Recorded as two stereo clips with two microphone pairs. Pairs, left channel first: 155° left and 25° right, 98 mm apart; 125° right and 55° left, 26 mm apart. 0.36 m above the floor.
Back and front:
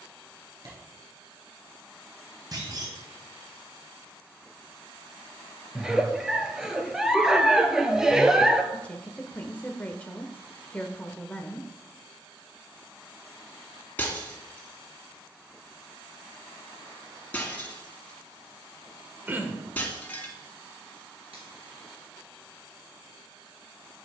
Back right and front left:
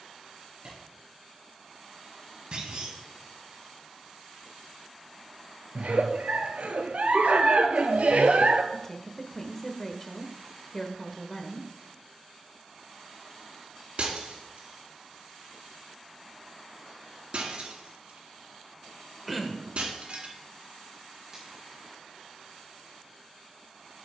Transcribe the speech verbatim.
Jacob, acquaintance of Rachel, here called her wedding.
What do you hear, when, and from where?
0.7 s a clap: 20° left, 5 m
2.5 s a clunk: 20° left, 2.5 m
5.8 s a giggle: 60° left, 0.9 m
8.7 s a woman speaking: 160° right, 0.8 m
14.0 s breaking glass: 80° left, 2.0 m
19.3 s throat clearing: 20° right, 1.0 m
21.3 s a finger snap: 10° right, 3.5 m